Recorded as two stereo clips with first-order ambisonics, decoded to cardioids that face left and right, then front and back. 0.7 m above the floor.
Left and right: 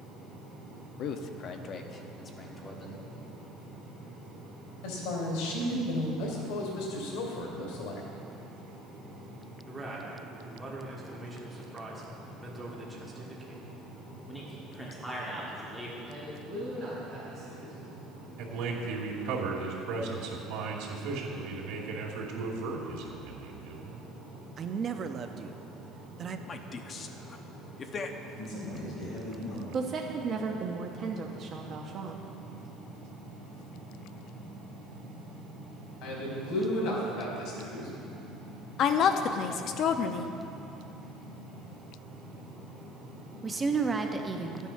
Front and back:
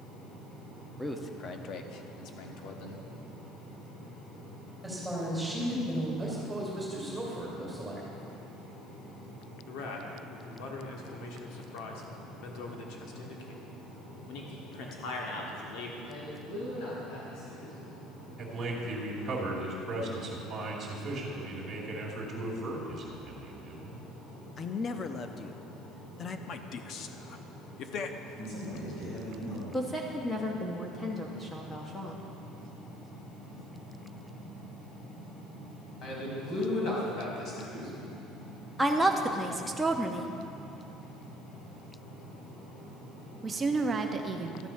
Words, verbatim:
Ruth, cried Drake, and sprang toward them. As far as she knows, I suppose Mister Snowford knows the letter. The rat, muttering an exclamation of surprise, bent over the chest indicated. When he Prince ironed out his labor, and blew out the past. At length he recovered his presence of mind sufficiently to make an effort to avert his impending doom. I never loved you. That I... My dear sir, if that... Cosette had never been more tender with Jean Valjean. I have been blue enough about this news. I loved the place extraordinarily. We soon arrived at Egan,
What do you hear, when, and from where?
1.0 s a man speaking: 90° left, 0.7 m; by 3.0 s 15° left, 1.6 m
4.8 s a woman speaking: 85° left, 4 m
6.2 s a man speaking: 95° left, 2.5 m
9.7 s a man speaking: 10° right, 1.6 m
14.2 s a man speaking: straight ahead, 1.5 m
16.0 s a man speaking: 10° right, 5 m
18.4 s a man speaking: 105° right, 2.5 m
24.6 s a man speaking: 50° right, 0.6 m
26.5 s a man speaking: 35° left, 0.7 m
28.4 s a man speaking: 40° left, 4.5 m
29.7 s a woman speaking: 70° right, 1.0 m
36.0 s a man speaking: 50° left, 4 m
38.8 s a woman speaking: 95° left, 0.6 m
43.4 s a woman speaking: 145° right, 0.7 m